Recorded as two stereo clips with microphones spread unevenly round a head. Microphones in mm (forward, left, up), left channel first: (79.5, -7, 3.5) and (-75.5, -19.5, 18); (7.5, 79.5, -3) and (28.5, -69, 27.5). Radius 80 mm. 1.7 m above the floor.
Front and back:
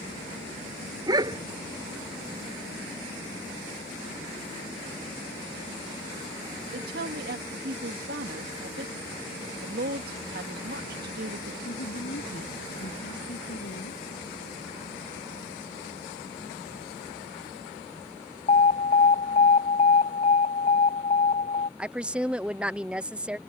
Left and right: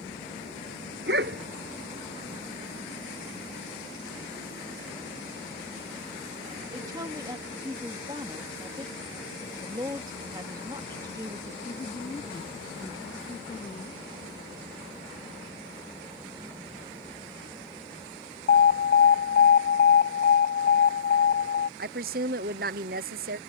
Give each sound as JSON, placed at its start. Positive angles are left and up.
{"t": 1.1, "sound": "a dog barking", "azimuth_deg": -110}
{"t": 6.7, "sound": "a woman speaking", "azimuth_deg": -150}
{"t": 11.7, "sound": "a woman speaking", "azimuth_deg": 35}
{"t": 18.5, "sound": "an alarm", "azimuth_deg": 65}
{"t": 21.8, "sound": "a woman speaking", "azimuth_deg": -95}